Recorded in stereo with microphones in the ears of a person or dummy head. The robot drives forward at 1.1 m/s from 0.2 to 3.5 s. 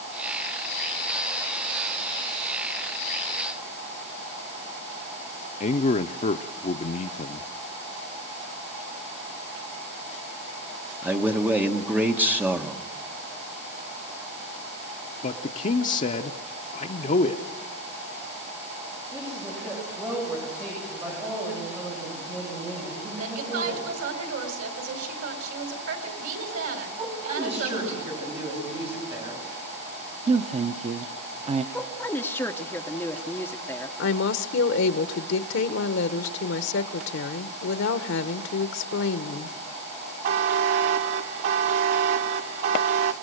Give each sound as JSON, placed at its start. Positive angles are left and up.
{"t": 5.6, "sound": "a man speaking", "side_deg": 35, "distance_m": 0.5}
{"t": 11.0, "sound": "a man speaking", "side_deg": -5, "distance_m": 1.2}
{"t": 15.2, "sound": "a man speaking", "side_deg": 40, "distance_m": 0.8}
{"t": 19.1, "sound": "a woman speaking", "side_deg": -10, "distance_m": 7.5}
{"t": 23.2, "sound": "a woman speaking", "side_deg": -80, "distance_m": 4.5}
{"t": 27.0, "sound": "a woman speaking", "side_deg": -25, "distance_m": 10.0}
{"t": 30.3, "sound": "a woman speaking", "side_deg": -35, "distance_m": 0.6}
{"t": 31.7, "sound": "a woman speaking", "side_deg": 10, "distance_m": 1.1}
{"t": 34.0, "sound": "a woman speaking", "side_deg": 70, "distance_m": 0.8}
{"t": 40.2, "sound": "a buzzer", "side_deg": -55, "distance_m": 0.7}